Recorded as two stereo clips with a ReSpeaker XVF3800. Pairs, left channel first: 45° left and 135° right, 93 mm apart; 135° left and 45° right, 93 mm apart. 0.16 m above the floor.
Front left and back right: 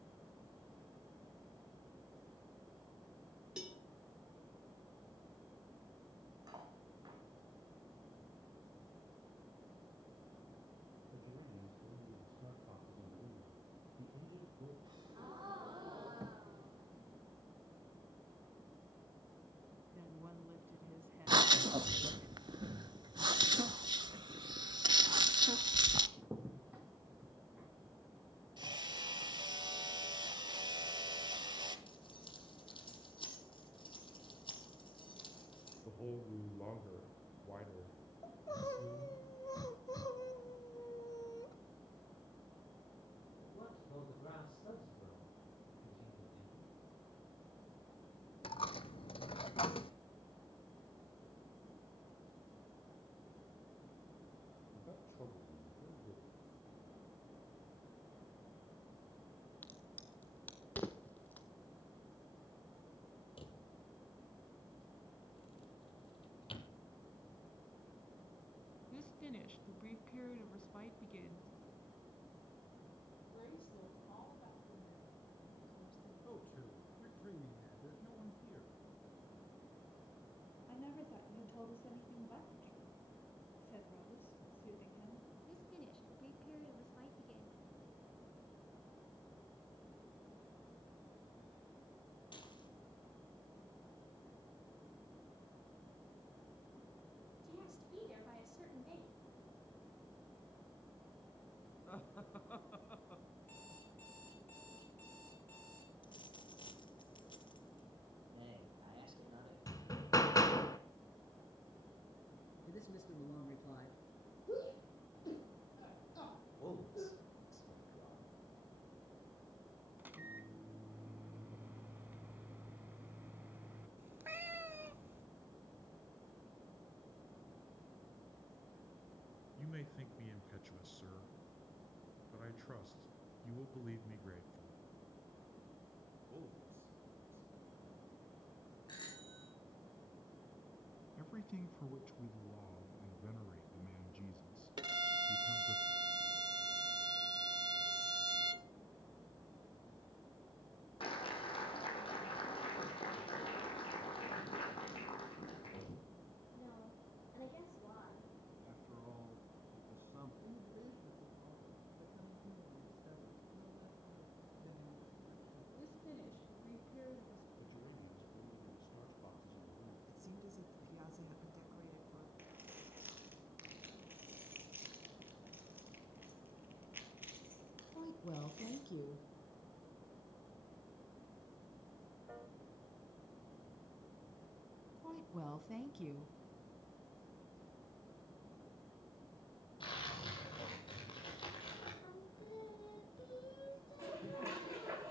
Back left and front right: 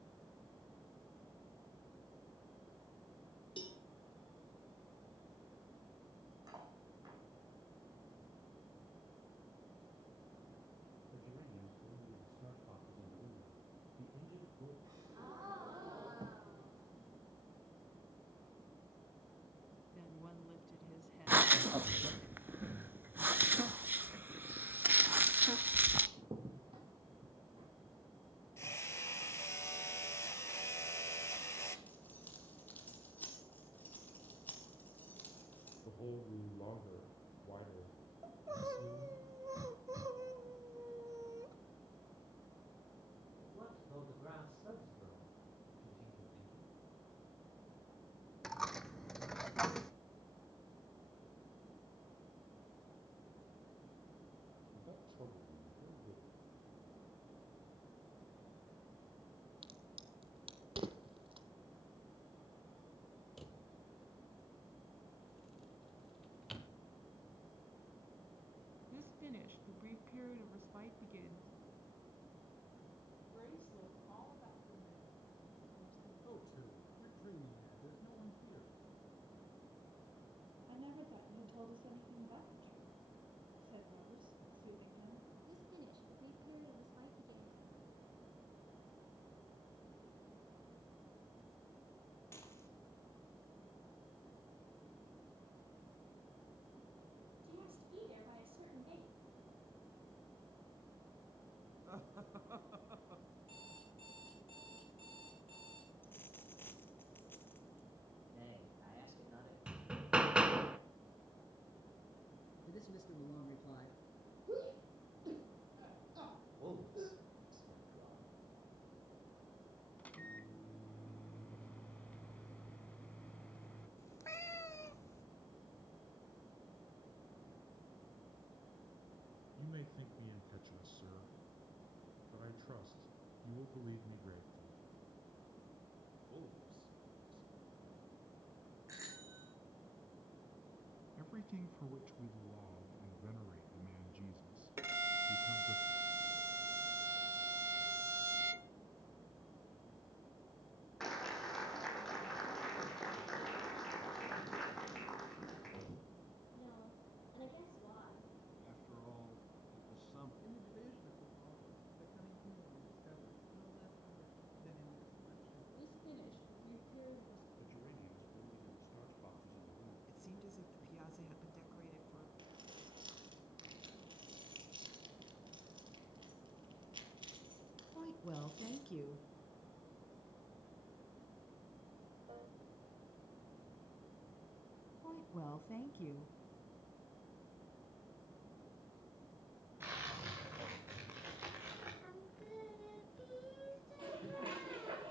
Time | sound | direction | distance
3.6 | a cowbell | 145° left | 2.5 m
6.5 | cutlery clinking | 90° right | 5.5 m
11.1 | a man speaking | 90° right | 3.5 m
14.8 | a gasp | 95° right | 5.5 m
16.2 | a thud | 80° right | 1.8 m
19.9 | a woman speaking | 135° right | 1.1 m
21.3 | breathing | 110° right | 0.7 m
26.2 | a crack | 65° right | 4.5 m
28.6 | hammering | 165° right | 1.5 m
31.9 | keys jangling | 65° left | 3.5 m
35.9 | a man speaking | 115° left | 3.5 m
38.2 | crying | 5° left | 1.3 m
43.4 | a man speaking | 25° left | 7.5 m
48.4 | a dropped coin | 50° left | 0.8 m
54.7 | a man speaking | 15° right | 3.5 m
59.6 | a crack | 25° right | 1.3 m
63.4 | a drawer | 45° left | 1.8 m
68.9 | a woman speaking | 15° right | 1.7 m
73.3 | a woman speaking | 60° left | 5.5 m
76.2 | a man speaking | 110° left | 2.0 m
80.7 | a woman speaking | 20° right | 4.5 m
85.5 | a woman speaking | 35° right | 1.7 m
92.3 | dishes clattering | 75° left | 3 m
97.4 | a woman speaking | 50° right | 9 m
101.9 | laughter | 10° right | 1.3 m
103.4 | an alarm clock | 25° right | 8 m
106.0 | a dropped coin | 70° left | 1.3 m
108.3 | a man speaking | 115° right | 8 m
109.7 | hammering | 30° left | 1.6 m
112.7 | a man speaking | 95° left | 2.5 m
114.5 | a shout | straight ahead | 4.5 m
116.6 | a man speaking | 10° right | 7 m
120.0 | a microwave | 175° right | 0.9 m
124.0 | a cat meowing | 170° left | 0.5 m
129.6 | a man speaking | 45° right | 1.8 m
136.3 | a man speaking | 70° right | 4 m
138.9 | a bicycle bell | 10° left | 8 m
141.2 | a man speaking | straight ahead | 1.1 m
144.8 | a violin | 105° right | 0.6 m
151.0 | a clap | 50° left | 5 m
156.6 | a woman speaking | 105° left | 4.5 m
158.6 | a man speaking | 140° right | 1.8 m
160.4 | a woman speaking | 145° right | 1.8 m
165.8 | a woman speaking | 110° left | 6 m
167.6 | a man speaking | 80° left | 3.5 m
170.1 | a woman speaking | 135° right | 1.3 m
172.4 | keys jangling | 70° right | 2.5 m
177.9 | a woman speaking | 55° left | 1.9 m
182.3 | a piano | 60° right | 1.2 m
185.0 | a woman speaking | 145° left | 1.1 m
189.8 | tearing paper | 20° left | 8 m
192.0 | singing | 45° left | 1.6 m
194.0 | dishes clattering | 75° right | 8.5 m